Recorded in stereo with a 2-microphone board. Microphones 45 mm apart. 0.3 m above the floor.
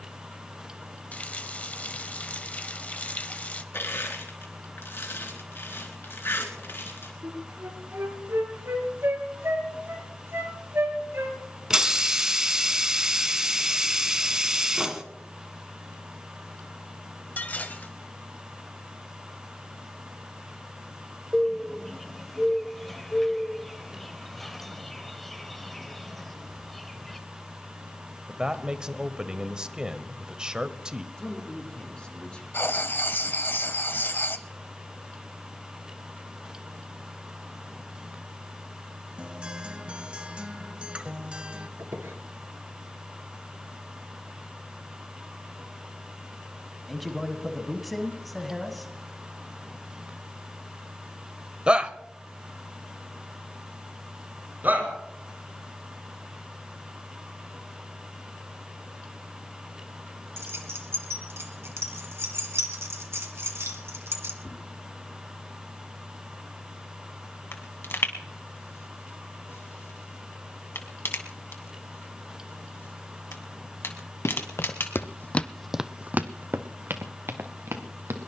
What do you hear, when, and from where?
1.1 s a running tap: 30° left (ahead or behind), 0.8 m
3.7 s crushing: 55° left (ahead or behind), 3.5 m
7.2 s a flute: 60° right (ahead or behind), 3 m
11.7 s a hiss: 15° right (ahead or behind), 1.0 m
17.4 s dishes clattering: 35° left (ahead or behind), 1.1 m
21.3 s a bird: 5° left (ahead or behind), 0.7 m
28.3 s a man speaking: 20° right (ahead or behind), 1.0 m
31.2 s a man speaking: 20° left (ahead or behind), 5 m
32.5 s writing: 50° left (ahead or behind), 0.7 m
39.2 s a guitar: 25° right (ahead or behind), 1.0 m
41.8 s a squeak: 65° right (ahead or behind), 3.5 m
46.9 s a man speaking: centre (ahead or behind), 2.5 m
51.7 s a shout: 25° right (ahead or behind), 1.0 m
54.6 s a shout: 40° right (ahead or behind), 5.5 m
60.4 s keys jangling: 70° right (ahead or behind), 2 m
64.4 s a whoosh: 30° left (ahead or behind), 9.5 m
67.5 s a pop: 65° left (ahead or behind), 2 m
74.2 s running footsteps: 75° left (ahead or behind), 1.3 m; by 78.3 s 70° right (ahead or behind), 2.5 m